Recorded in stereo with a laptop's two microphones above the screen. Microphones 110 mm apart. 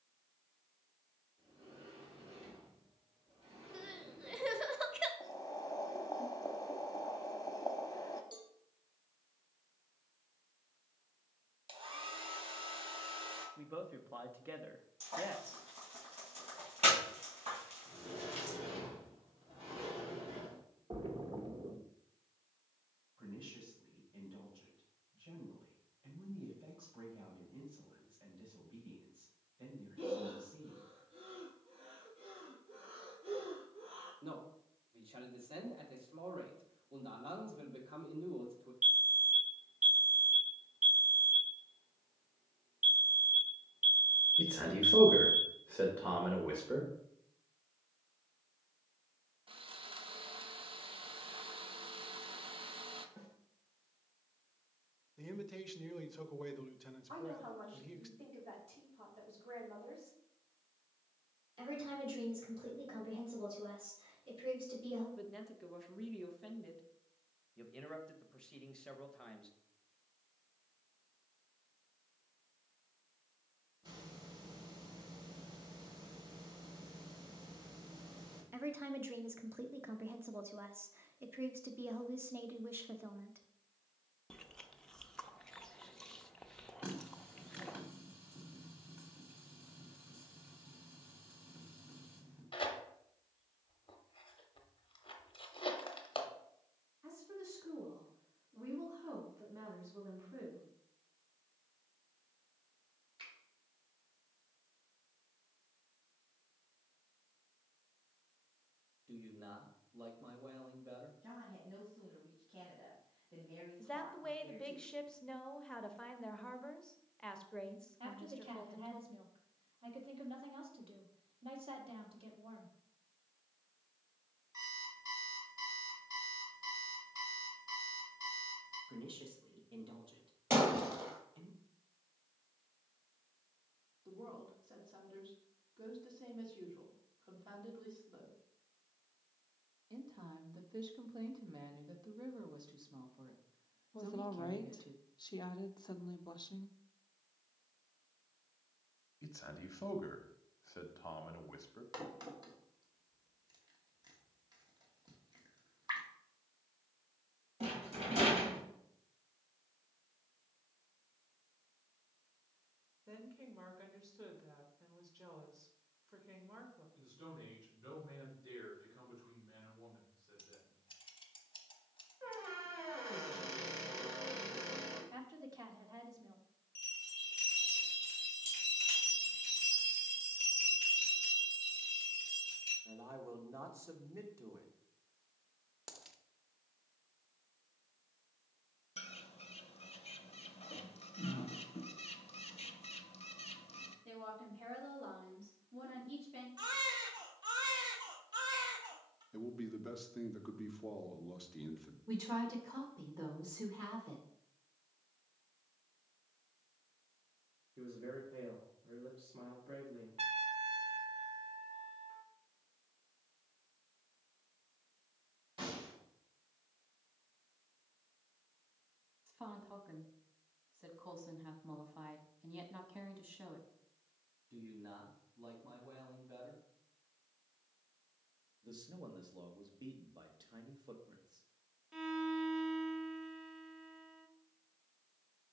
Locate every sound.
1.4 s a sliding door: 65° right (ahead or behind), 2 m
3.7 s crying: 5° right (ahead or behind), 0.8 m
5.2 s boiling: 30° left (ahead or behind), 0.8 m
8.3 s a cowbell: 45° right (ahead or behind), 0.9 m
11.7 s a hair dryer: 55° right (ahead or behind), 0.8 m
13.6 s a man speaking: 20° right (ahead or behind), 0.8 m
15.0 s frying: 85° right, 3 m
17.9 s a sliding door: 65° right (ahead or behind), 3.5 m
20.9 s a splash: 55° right (ahead or behind), 0.9 m
23.2 s a woman speaking: 55° right (ahead or behind), 3 m
30.0 s breathing: 70° right (ahead or behind), 2.5 m
34.2 s a man speaking: 60° right (ahead or behind), 1.2 m
38.8 s a fire alarm: 10° right (ahead or behind), 1.3 m
44.4 s a man speaking: 20° right (ahead or behind), 1.3 m
49.5 s sawing: 55° right (ahead or behind), 0.5 m
53.2 s a snare drum: 25° right (ahead or behind), 1.3 m
55.2 s a man speaking: centre (ahead or behind), 0.8 m
57.1 s a woman speaking: 85° right, 3.5 m
61.6 s a woman speaking: 55° right (ahead or behind), 3 m
65.2 s a woman speaking: centre (ahead or behind), 0.8 m
67.6 s a man speaking: 10° left (ahead or behind), 0.7 m
73.8 s a hiss: 40° right (ahead or behind), 1.2 m
78.5 s a woman speaking: 20° right (ahead or behind), 0.9 m
84.3 s chewing: 5° left (ahead or behind), 0.6 m
86.8 s a running tap: 20° right (ahead or behind), 1.0 m
92.5 s tearing paper: 55° left (ahead or behind), 0.8 m
97.0 s a woman speaking: 30° right (ahead or behind), 2.5 m
103.2 s a finger snap: 55° right (ahead or behind), 1.8 m
109.1 s a man speaking: 30° right (ahead or behind), 1.8 m
111.2 s a woman speaking: 30° right (ahead or behind), 1.6 m
113.8 s a woman speaking: 5° left (ahead or behind), 0.9 m
118.0 s a woman speaking: 60° right (ahead or behind), 1.2 m
124.5 s an alarm clock: 35° right (ahead or behind), 1.7 m
128.9 s a woman speaking: 55° right (ahead or behind), 1.1 m
130.5 s breaking glass: 25° right (ahead or behind), 1.9 m
134.1 s a woman speaking: 45° right (ahead or behind), 1.7 m
139.9 s a woman speaking: 45° right (ahead or behind), 1.0 m
143.9 s a woman speaking: 40° left (ahead or behind), 0.5 m
149.2 s a man speaking: 30° left (ahead or behind), 0.8 m
151.9 s a crack: 40° right (ahead or behind), 1.3 m
157.6 s a rattle: 75° right (ahead or behind), 2 m
163.1 s a woman speaking: 35° right (ahead or behind), 1.6 m
166.9 s a man speaking: 45° right (ahead or behind), 4 m
170.4 s scissors: 50° left (ahead or behind), 0.8 m
172.2 s a squeak: 30° right (ahead or behind), 1.2 m
175.1 s a woman speaking: 35° right (ahead or behind), 1.3 m
176.8 s a bell: 55° right (ahead or behind), 3 m
182.8 s a man speaking: 25° right (ahead or behind), 1.1 m
185.9 s a dropped coin: 5° right (ahead or behind), 0.8 m
189.0 s a bird: 75° left (ahead or behind), 0.6 m
194.1 s a woman speaking: 75° right (ahead or behind), 3 m
196.6 s a baby crying: 40° right (ahead or behind), 0.8 m
199.3 s a man speaking: centre (ahead or behind), 0.8 m
202.1 s a woman speaking: 30° right (ahead or behind), 0.8 m
207.8 s a man speaking: 65° right (ahead or behind), 1.1 m
210.2 s a trumpet: 75° right (ahead or behind), 0.5 m
215.6 s a gunshot: 55° right (ahead or behind), 2.5 m
219.3 s a woman speaking: 15° right (ahead or behind), 1.6 m
224.5 s a man speaking: 35° right (ahead or behind), 2.5 m
228.6 s a man speaking: 40° right (ahead or behind), 1.1 m
231.9 s a violin: 5° right (ahead or behind), 0.7 m